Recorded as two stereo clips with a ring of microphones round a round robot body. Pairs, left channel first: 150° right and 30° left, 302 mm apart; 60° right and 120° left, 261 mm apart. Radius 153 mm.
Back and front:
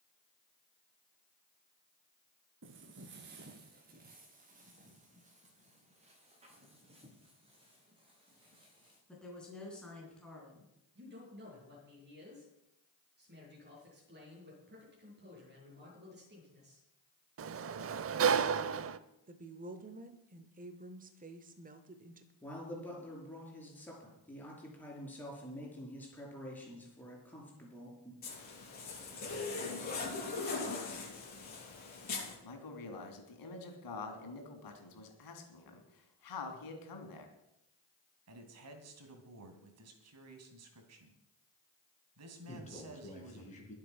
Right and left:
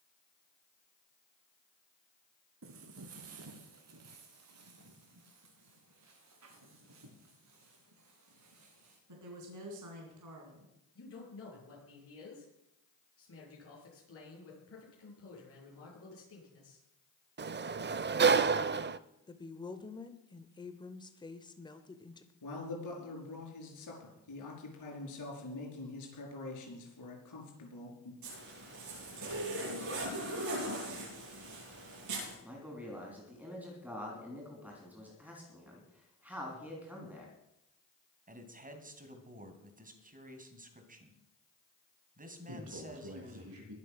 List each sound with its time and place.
2.6 s footsteps: 80° left, 1.8 m; by 9.0 s 105° left, 5.5 m
9.1 s a woman speaking: 125° left, 4 m
10.9 s a man speaking: 30° right, 7.5 m
17.4 s a sliding door: 70° left, 0.6 m
19.3 s a woman speaking: straight ahead, 1.0 m
22.4 s a man speaking: 65° right, 5 m
28.2 s a zipper: 150° left, 9 m
32.4 s a man speaking: 155° right, 3 m
38.3 s a man speaking: 65° left, 2.5 m
42.5 s a man speaking: 145° left, 5 m